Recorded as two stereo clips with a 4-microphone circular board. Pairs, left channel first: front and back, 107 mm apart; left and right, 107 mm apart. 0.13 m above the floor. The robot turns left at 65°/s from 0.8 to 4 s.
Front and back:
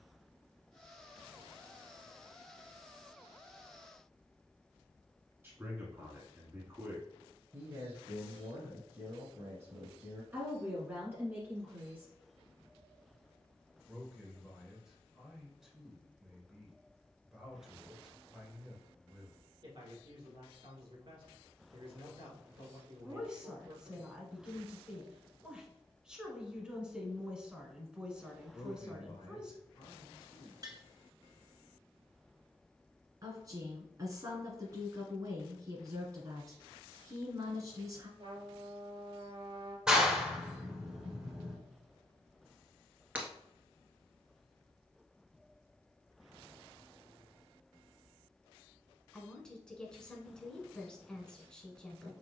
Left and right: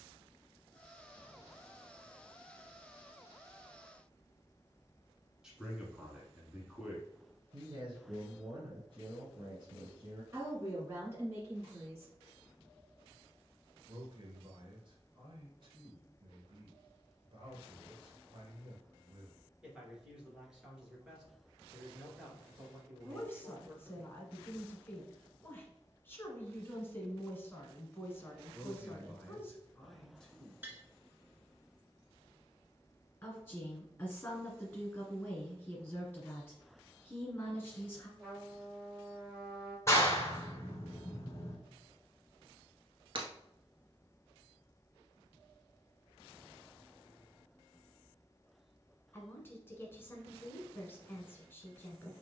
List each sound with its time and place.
5.4 s a man speaking: 165° right, 1.1 m
7.5 s a man speaking: 125° right, 1.9 m
10.3 s a woman speaking: 125° right, 1.6 m
13.9 s a man speaking: 100° right, 1.6 m
19.6 s a man speaking: 170° right, 2.0 m
23.0 s a woman speaking: 110° left, 1.1 m
28.5 s a man speaking: 10° left, 1.4 m
30.6 s tapping: 150° right, 0.8 m
33.2 s a woman speaking: 150° left, 2 m
38.2 s a trumpet: 175° left, 2 m
39.9 s a clap: 105° left, 0.9 m
43.1 s breaking glass: 105° right, 1.1 m
49.1 s a woman speaking: 70° left, 1.1 m